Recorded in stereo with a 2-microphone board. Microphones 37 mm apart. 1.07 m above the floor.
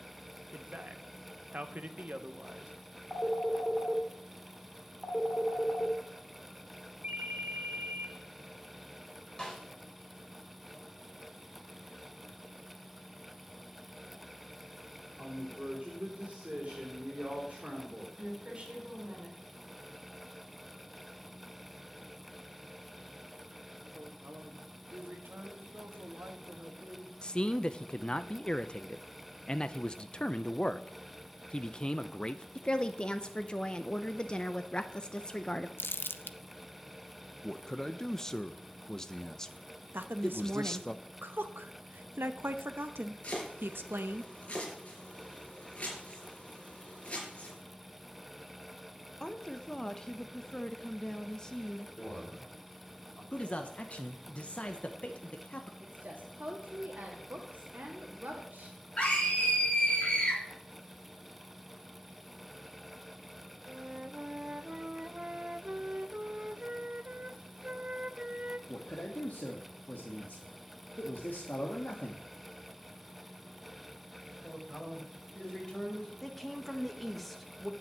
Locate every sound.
0.5 s a man speaking: 40° right (ahead or behind), 1.0 m
3.1 s a phone ringing: 15° right (ahead or behind), 2.5 m
7.0 s a ringtone: 45° right (ahead or behind), 2.5 m
9.4 s a snare drum: 10° left (ahead or behind), 5.5 m
15.2 s a woman speaking: 30° right (ahead or behind), 4 m
18.2 s a woman speaking: 30° right (ahead or behind), 4 m
23.9 s a man speaking: 80° right, 1.5 m
27.2 s a man speaking: 25° left (ahead or behind), 0.6 m
32.5 s a woman speaking: 25° left (ahead or behind), 0.6 m
35.8 s crumpling: 75° left (ahead or behind), 0.5 m
37.4 s a man speaking: 15° left (ahead or behind), 0.6 m
39.9 s a woman speaking: 85° right, 0.8 m
43.2 s chopping: 30° left (ahead or behind), 4.5 m
49.2 s a woman speaking: 15° left (ahead or behind), 0.9 m
52.0 s a man speaking: 35° left (ahead or behind), 5 m
53.3 s a man speaking: 35° left (ahead or behind), 0.8 m
55.8 s a woman speaking: 55° right (ahead or behind), 1.8 m
59.0 s a scream: 25° left (ahead or behind), 3 m
63.7 s a flute: 35° right (ahead or behind), 0.5 m
68.7 s a man speaking: 55° left (ahead or behind), 1.5 m
74.4 s a man speaking: 15° left (ahead or behind), 4.5 m
76.2 s a woman speaking: 5° left (ahead or behind), 1.5 m